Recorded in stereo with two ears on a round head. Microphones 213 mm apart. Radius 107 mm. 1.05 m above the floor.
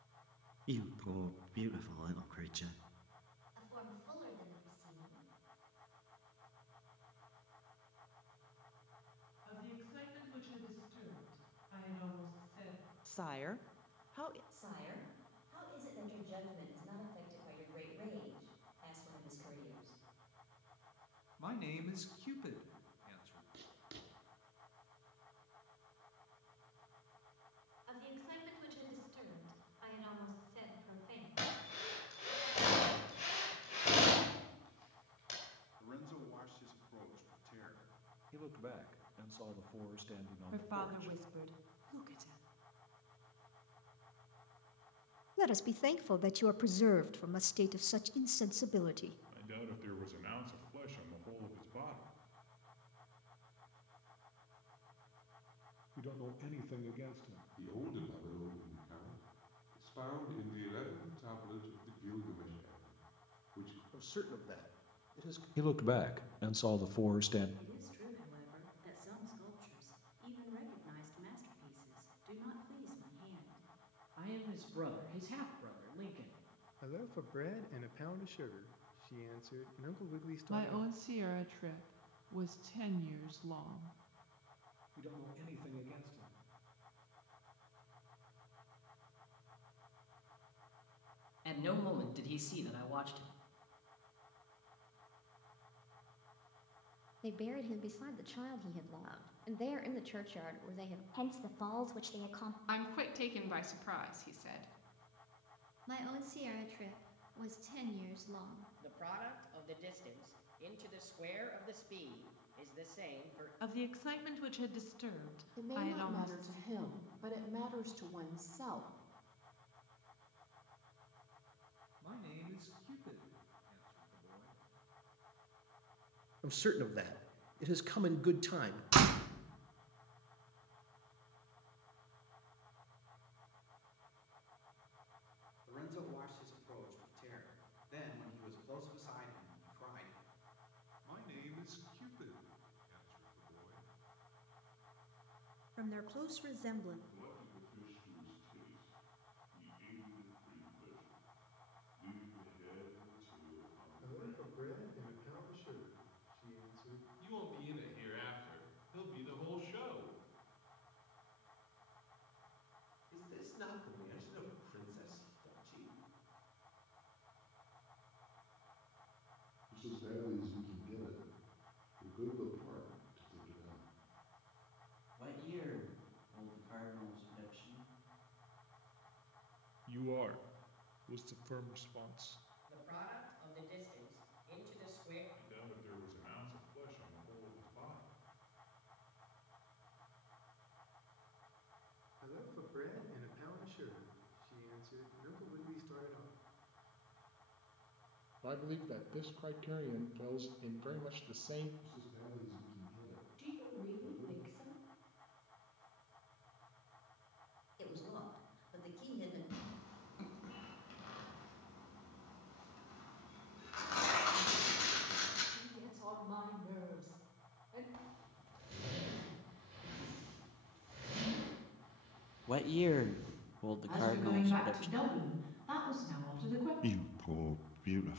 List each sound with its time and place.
0.7 s a man speaking: 50° right (ahead or behind), 0.8 m
3.5 s a woman speaking: 80° right, 4 m
9.4 s a woman speaking: 40° left (ahead or behind), 8 m
13.1 s a woman speaking: 5° left (ahead or behind), 0.6 m
14.5 s a woman speaking: 15° right (ahead or behind), 5.5 m
21.4 s a man speaking: 75° left (ahead or behind), 1.3 m
23.5 s writing: 45° right (ahead or behind), 1.3 m
27.9 s a woman speaking: 75° right (ahead or behind), 4 m
31.4 s a drill: 30° left (ahead or behind), 5 m
35.8 s a man speaking: 55° left (ahead or behind), 2.5 m
38.3 s a man speaking: 10° right (ahead or behind), 1.3 m
40.5 s a woman speaking: 80° right, 1.3 m
45.4 s a woman speaking: 85° left, 0.6 m
49.3 s a man speaking: 40° right (ahead or behind), 1.7 m
56.0 s a man speaking: 30° left (ahead or behind), 1.0 m
57.6 s a man speaking: 15° left (ahead or behind), 3 m
63.9 s a man speaking: 20° left (ahead or behind), 1.5 m
65.6 s a man speaking: 15° left (ahead or behind), 0.6 m
67.6 s a woman speaking: 50° right (ahead or behind), 3 m
74.2 s a man speaking: 45° right (ahead or behind), 1.3 m
76.8 s a man speaking: 40° left (ahead or behind), 0.7 m
80.5 s a woman speaking: 65° right (ahead or behind), 0.5 m
85.0 s a man speaking: 40° right (ahead or behind), 1.8 m
91.5 s a man speaking: 65° left (ahead or behind), 2 m
97.2 s a woman speaking: centre (ahead or behind), 1.3 m
101.1 s a woman speaking: 15° left (ahead or behind), 1.4 m
102.7 s a woman speaking: 65° left (ahead or behind), 1.6 m
105.9 s a woman speaking: 45° right (ahead or behind), 1.1 m
108.8 s a man speaking: 35° right (ahead or behind), 1.6 m
113.6 s a woman speaking: 70° left (ahead or behind), 1.4 m
115.6 s a woman speaking: 15° right (ahead or behind), 2.0 m
122.0 s a man speaking: 50° right (ahead or behind), 1.5 m
126.4 s a man speaking: 40° right (ahead or behind), 0.8 m
128.9 s a door slam: 80° right, 0.6 m
135.7 s a man speaking: 45° left (ahead or behind), 4 m
141.0 s a man speaking: 60° right (ahead or behind), 2.5 m
145.8 s a woman speaking: 45° right (ahead or behind), 1.0 m
147.1 s a man speaking: 75° left (ahead or behind), 6.5 m
154.0 s a man speaking: 35° left (ahead or behind), 4.5 m
157.2 s a man speaking: 85° left, 4 m
163.1 s a man speaking: 60° left (ahead or behind), 5.5 m
169.7 s a man speaking: 10° right (ahead or behind), 3 m
175.2 s a man speaking: 5° left (ahead or behind), 7 m
179.9 s a man speaking: 45° right (ahead or behind), 0.8 m
182.7 s a man speaking: 40° right (ahead or behind), 4.5 m
185.3 s a man speaking: 50° left (ahead or behind), 4.5 m
192.2 s a man speaking: 60° right (ahead or behind), 2.5 m
198.4 s a man speaking: 20° right (ahead or behind), 1.3 m
201.8 s a man speaking: 25° left (ahead or behind), 7.5 m
203.4 s a woman speaking: centre (ahead or behind), 6 m
207.8 s a woman speaking: 45° left (ahead or behind), 4 m
209.5 s tearing paper: 70° left (ahead or behind), 4.5 m
215.5 s a woman speaking: 20° right (ahead or behind), 4 m
217.9 s a zipper: 25° right (ahead or behind), 5 m
222.5 s a man speaking: 25° left (ahead or behind), 0.8 m
223.9 s a woman speaking: centre (ahead or behind), 8 m
226.8 s a man speaking: 30° left (ahead or behind), 0.7 m